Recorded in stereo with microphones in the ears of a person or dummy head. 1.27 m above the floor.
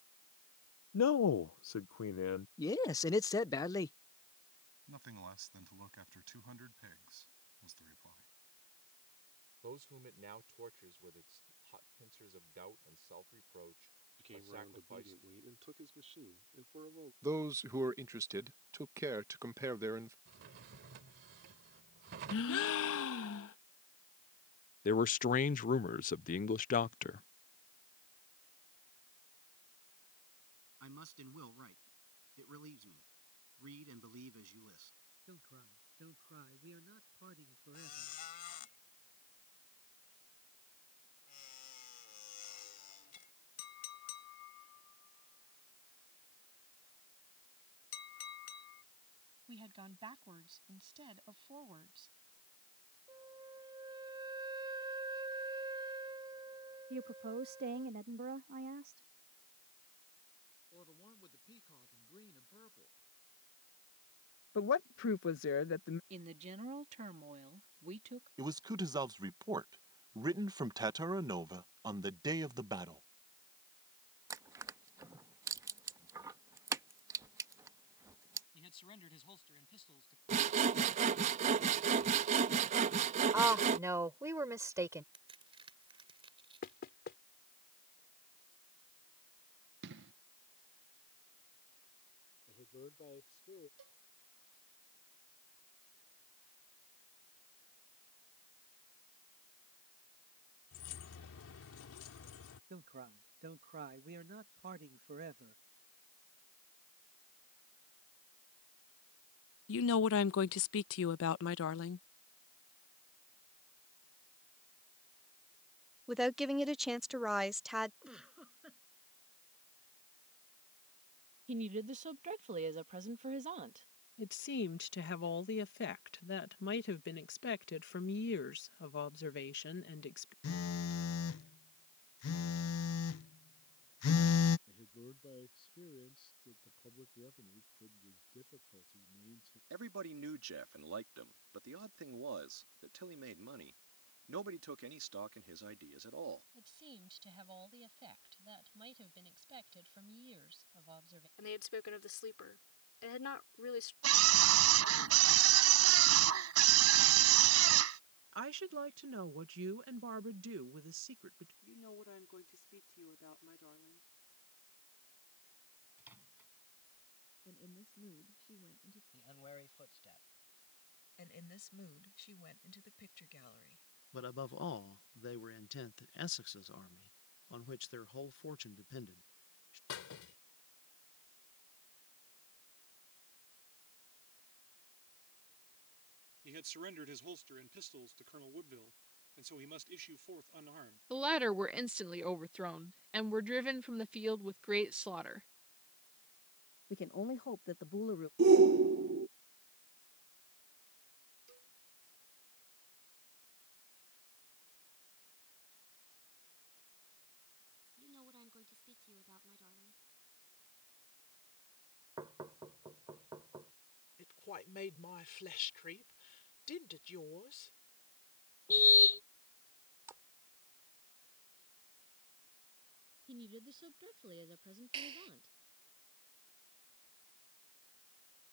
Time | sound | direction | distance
0.9 | a man speaking | 80° left | ?
2.6 | a man speaking | 15° left (ahead or behind) | ?
4.9 | a man speaking | 75° right (ahead or behind) | ?
9.6 | a man speaking | 55° right (ahead or behind) | ?
14.2 | a man speaking | 30° right (ahead or behind) | ?
17.2 | a man speaking | 20° right (ahead or behind) | ?
20.2 | a drawer | 45° right (ahead or behind) | ?
22.3 | a gasp | 70° left (ahead or behind) | ?
24.9 | a man speaking | 35° left (ahead or behind) | ?
30.8 | a man speaking | 85° right | ?
35.3 | a man speaking | 60° right (ahead or behind) | ?
37.7 | a squeak | 45° left (ahead or behind) | ?
43.6 | a clink | 70° left (ahead or behind) | ?
49.5 | a woman speaking | 30° right (ahead or behind) | ?
53.1 | a flute | 30° right (ahead or behind) | ?
56.9 | a woman speaking | 45° right (ahead or behind) | ?
60.7 | a man speaking | 20° left (ahead or behind) | ?
64.5 | a woman speaking | 65° left (ahead or behind) | ?
66.1 | a woman speaking | 40° right (ahead or behind) | ?
68.4 | a man speaking | 15° right (ahead or behind) | ?
74.3 | crushing | 20° right (ahead or behind) | ?
78.5 | a man speaking | 25° left (ahead or behind) | ?
80.3 | sawing | 40° right (ahead or behind) | ?
83.3 | a woman speaking | 15° right (ahead or behind) | ?
85.1 | a crack | 25° right (ahead or behind) | ?
86.6 | knocking | 50° left (ahead or behind) | ?
89.8 | an explosion | 65° right (ahead or behind) | ?
92.5 | a man speaking | 35° left (ahead or behind) | ?
93.8 | a cowbell | 80° right | ?
100.7 | keys jangling | 70° left (ahead or behind) | ?
102.7 | a man speaking | 45° right (ahead or behind) | ?
109.7 | a woman speaking | 70° left (ahead or behind) | ?
116.1 | a woman speaking | centre (ahead or behind) | ?
118.0 | a giggle | 5° right (ahead or behind) | ?
121.5 | a woman speaking | 40° right (ahead or behind) | ?
124.2 | a woman speaking | 55° left (ahead or behind) | ?
130.4 | a phone buzzing | 65° left (ahead or behind) | ?
134.7 | a man speaking | 25° left (ahead or behind) | ?
139.7 | a man speaking | 70° right (ahead or behind) | ?
146.5 | a woman speaking | 25° right (ahead or behind) | ?
151.4 | a woman speaking | 85° left | ?
154.0 | a scream | 75° right (ahead or behind) | ?
158.3 | a woman speaking | 65° right (ahead or behind) | ?
161.6 | a woman speaking | 70° left (ahead or behind) | ?
166.0 | a microwave | 15° right (ahead or behind) | ?
167.4 | a woman speaking | 25° left (ahead or behind) | ?
169.1 | a man speaking | 30° left (ahead or behind) | ?
171.2 | a woman speaking | 50° left (ahead or behind) | ?
174.1 | a man speaking | 60° left (ahead or behind) | ?
179.9 | a squeak | 70° left (ahead or behind) | ?
186.4 | a man speaking | 55° right (ahead or behind) | ?
191.1 | a woman speaking | 10° right (ahead or behind) | ?
196.9 | a woman speaking | 55° left (ahead or behind) | ?
198.4 | a shout | 55° right (ahead or behind) | ?
201.5 | a cowbell | 55° right (ahead or behind) | ?
208.0 | a woman speaking | 25° right (ahead or behind) | ?
212.2 | knocking | 20° right (ahead or behind) | ?
214.2 | a woman speaking | 45° left (ahead or behind) | ?
218.7 | a car horn | 15° left (ahead or behind) | ?
220.1 | a splash | 10° right (ahead or behind) | ?
223.3 | a woman speaking | 30° right (ahead or behind) | ?
224.9 | a clap | 30° right (ahead or behind) | ?